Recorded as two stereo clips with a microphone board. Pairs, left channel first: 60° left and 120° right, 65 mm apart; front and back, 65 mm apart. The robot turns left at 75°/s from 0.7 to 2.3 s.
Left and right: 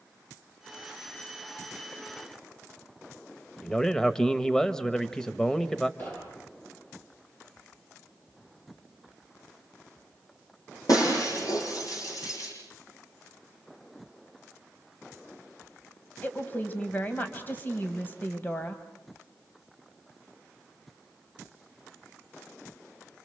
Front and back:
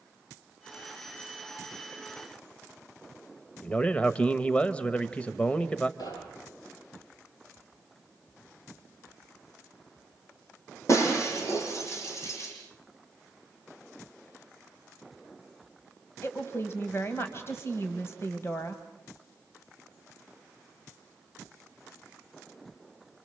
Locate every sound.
3.6 s a man speaking: straight ahead, 0.9 m
6.0 s knocking: straight ahead, 7.5 m
10.9 s breaking glass: 40° left, 8 m
16.2 s a woman speaking: 15° left, 1.8 m